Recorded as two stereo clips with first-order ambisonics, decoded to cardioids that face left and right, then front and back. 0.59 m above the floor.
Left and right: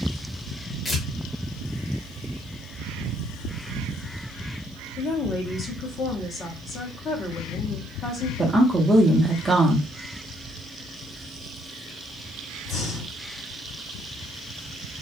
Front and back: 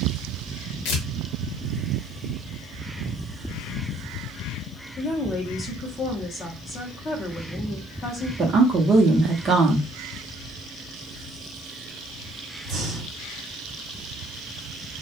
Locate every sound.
0.8 s tearing paper: 15° left, 0.7 m
5.0 s a woman speaking: 55° left, 0.7 m
8.4 s a woman speaking: 155° right, 0.6 m
12.7 s breathing: 140° left, 1.6 m